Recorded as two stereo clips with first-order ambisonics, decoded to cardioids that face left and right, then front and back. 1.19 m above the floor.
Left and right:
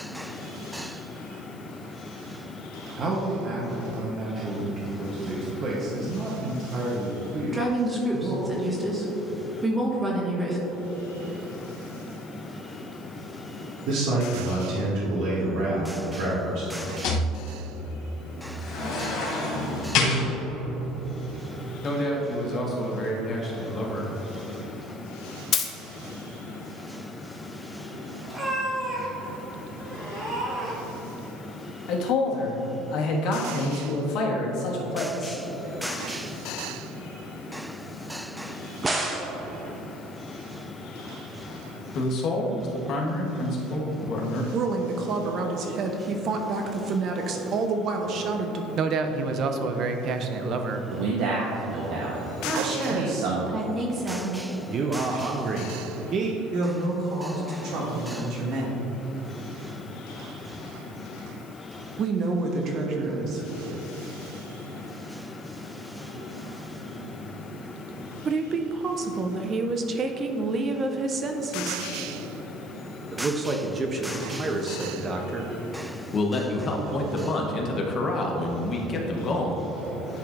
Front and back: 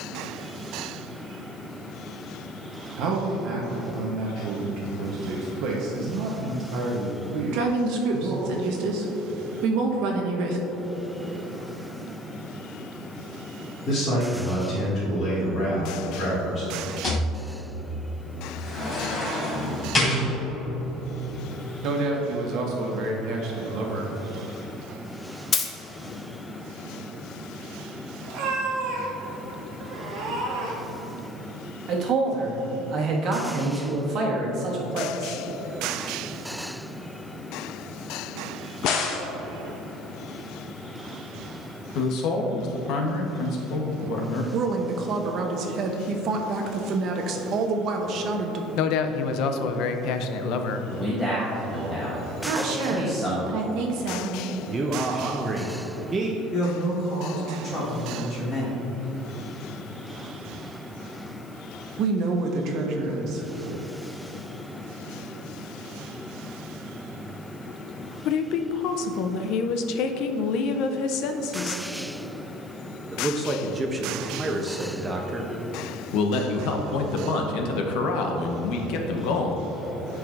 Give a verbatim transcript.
How the act of unnatural intercourse takes place is not entirely clear. Driving the screws, said Eustace. We won't run any risk. This sight does not tend to allay the wrath of the trappers. No doubt he was also a very passionate lover. I told her I had gotten into a fire at such a place. For the soul was the primary principle of our murder. Whirling the club around his head, he fought back the fanatics, all the while shouted to... No doubt he was also a very passionate lover. We doubt, no doubt. Not sure. So. I think so. You are hungry. Eat. You have no cause to trouble your men. We know where the treasure is. Would it be possible that he was taking leave of his senses? It looks like Egyptian pirates, said the doctor. We'll let you help point the bunt into the corral when we get them going.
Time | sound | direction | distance
3.0 | a man speaking | 150° right | 1.0 m
7.5 | a woman speaking | 170° right | 1.3 m
13.9 | a man speaking | 70° right | 2 m
17.0 | a rattle | 70° left | 1.8 m
21.8 | a man speaking | 150° left | 1.2 m
25.5 | a dropped coin | 50° left | 0.6 m
28.3 | a cat meowing | 170° right | 2.0 m
31.9 | a man speaking | 125° left | 1.4 m
38.8 | a crack | 15° right | 0.7 m
42.0 | a man speaking | 40° left | 1.1 m
44.5 | a woman speaking | 135° right | 0.7 m
48.8 | a man speaking | 35° right | 0.5 m
50.9 | a man speaking | 95° right | 1.0 m
52.5 | a woman speaking | 160° right | 1.1 m
54.7 | a man speaking | 125° right | 0.5 m
56.5 | a man speaking | 60° right | 2 m
62.0 | a woman speaking | 140° right | 1.0 m
68.2 | a woman speaking | 25° right | 0.5 m
73.1 | a man speaking | 125° right | 0.6 m
76.1 | a man speaking | 25° left | 0.9 m